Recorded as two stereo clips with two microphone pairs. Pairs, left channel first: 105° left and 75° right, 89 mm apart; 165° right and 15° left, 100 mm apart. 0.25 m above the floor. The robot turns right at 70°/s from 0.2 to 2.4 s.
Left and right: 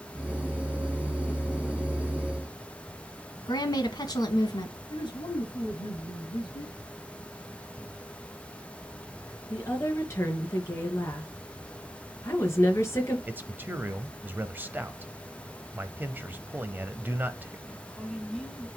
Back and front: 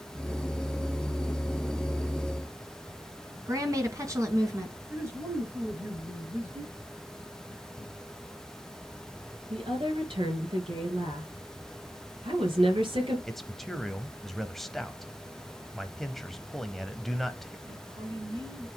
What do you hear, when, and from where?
3.5 s a woman speaking: 70° left, 2 m
4.9 s a man speaking: 75° left, 4 m
9.5 s a woman speaking: 45° left, 3.5 m
13.3 s a man speaking: 80° right, 1.1 m
17.7 s a woman speaking: 15° left, 2.5 m